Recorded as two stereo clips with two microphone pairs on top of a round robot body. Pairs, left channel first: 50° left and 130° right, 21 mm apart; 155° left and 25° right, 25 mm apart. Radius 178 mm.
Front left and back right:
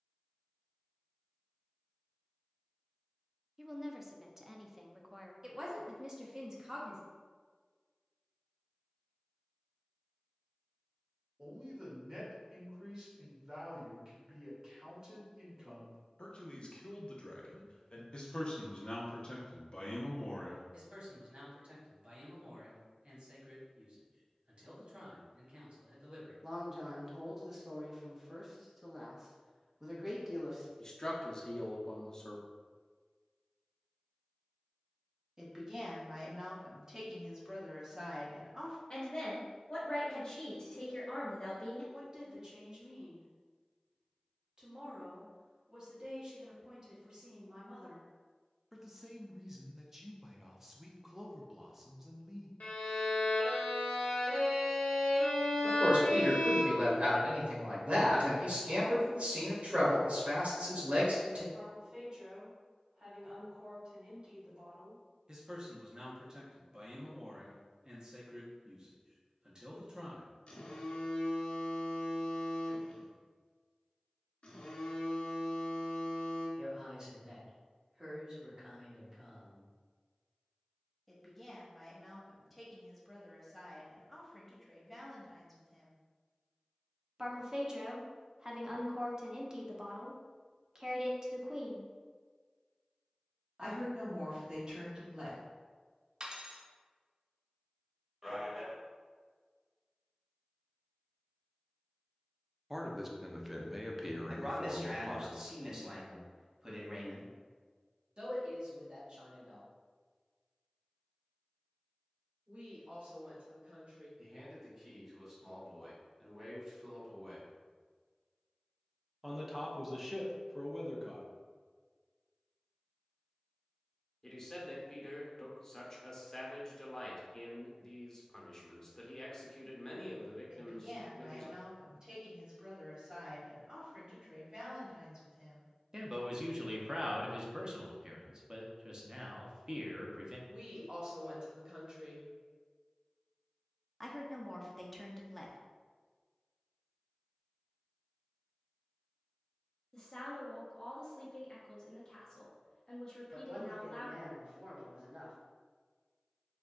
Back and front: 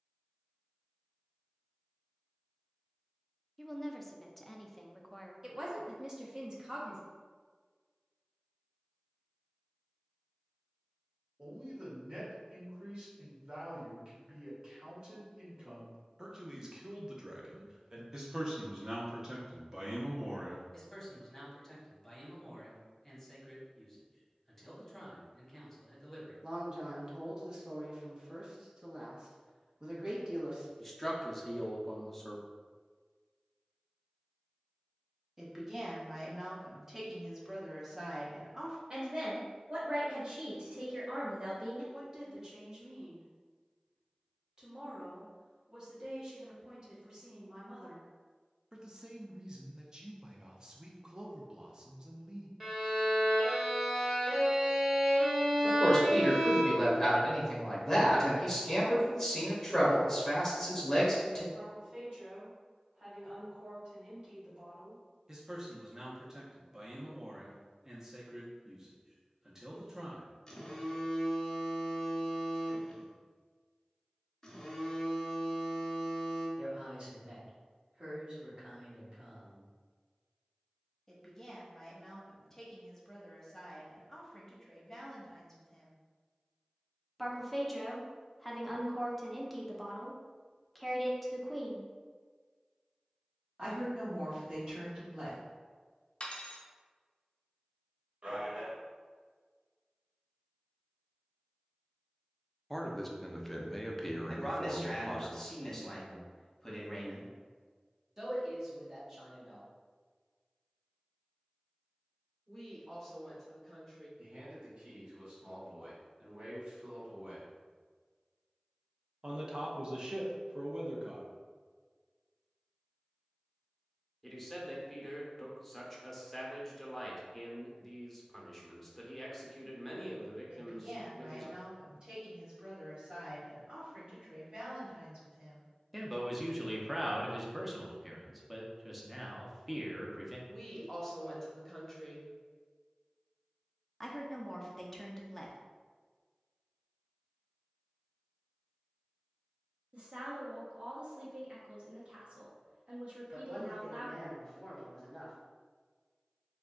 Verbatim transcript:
He will never submit to anything requiring. It wasn't with Mister Finn's cognizance. Only the net increase in value can be accounted income. Hercules killed the dragon, and his person was now protected by immemorial. His person was now protected by immemorial and sacred usage, until the tribe and council had deliberated. Long John told the story from first to last, with a great deal of. He struck his heel upon the circle. It began by Malcolm taking his brother aside and off. And then, what right had she to take your arm without being? What did the change mean? Tomorrow was the day she had appointed for seeing my mother. For the same reason that you bite off sweet clover blossoms and leaves. Of course, Peter couldn't be left out of anything like that, and he scampered for the scene of trouble as fast as his legs could take. Barkilphedro, having uncorked and emptied the bottle. His person was now protected by immemorial and sacred usage, until the tribe. Their eyes had met. Hers were kind and calm. It began by Malcolm taking his brother aside and offering to trade valentines with him. Barkilphedro, having uncorked and emptied the bottle, carried it to the queen. I heard no more, for they turned and fled. Part of this benefit may appear in the form of pardon. To see Miss Langford, put in Raymond. So it is with that china doll. We also went to the country. He handed the key to a small boy and waved Philip away. On the top was a ship for a weathercock. It is said that Peter took such a savage delight in these punishments that he executed many of the victims. It began with by his... Malcolm taking his brother aside and offering to trade valentines with him. Timbo was usually proud of his personal appearance, but just now fear prevented. We also went to the country. I heard no more, for they turned and fled. The sound awoke all the sleeping echoes in the castle, and was repeated now louder. But one thing the man before me was enough.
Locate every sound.
3.6 s a woman speaking: 165° left, 0.7 m
5.4 s a woman speaking: 90° right, 1.0 m
11.4 s a man speaking: 80° right, 1.9 m
16.2 s a man speaking: 45° left, 1.0 m
18.1 s a man speaking: 50° left, 0.9 m
20.7 s a man speaking: 140° right, 1.7 m
26.4 s a man speaking: 65° right, 1.3 m
30.8 s a man speaking: 90° left, 0.9 m
35.4 s a woman speaking: 115° right, 1.3 m
38.9 s a woman speaking: 25° left, 1.5 m
41.9 s a woman speaking: 90° right, 1.7 m
48.7 s a man speaking: 75° right, 0.8 m
52.6 s a violin: 60° left, 0.8 m
55.6 s a man speaking: 130° right, 1.6 m
61.5 s a woman speaking: 75° right, 1.9 m
65.3 s a man speaking: 105° right, 1.0 m
70.5 s a phone buzzing: 85° left, 0.7 m
76.6 s a man speaking: 80° right, 1.8 m
81.1 s a woman speaking: 140° left, 1.3 m
87.2 s a woman speaking: 150° right, 1.0 m
93.6 s a woman speaking: 80° right, 1.4 m
96.2 s cutlery clinking: straight behind, 0.7 m
98.2 s a man speaking: 55° right, 1.6 m
102.7 s a man speaking: 160° left, 0.8 m
104.3 s a man speaking: 175° right, 1.4 m
108.2 s a man speaking: 100° right, 1.7 m
112.5 s a woman speaking: 110° right, 2.0 m
114.2 s a man speaking: 65° right, 1.9 m
119.2 s a man speaking: 55° right, 1.0 m
124.2 s a man speaking: 100° left, 1.2 m
130.5 s a woman speaking: 80° right, 2.0 m
135.9 s a man speaking: 135° right, 0.9 m
140.5 s a woman speaking: 160° right, 1.3 m
144.0 s a woman speaking: 125° left, 0.8 m
149.9 s a woman speaking: 10° right, 1.0 m
153.3 s a man speaking: 135° right, 1.7 m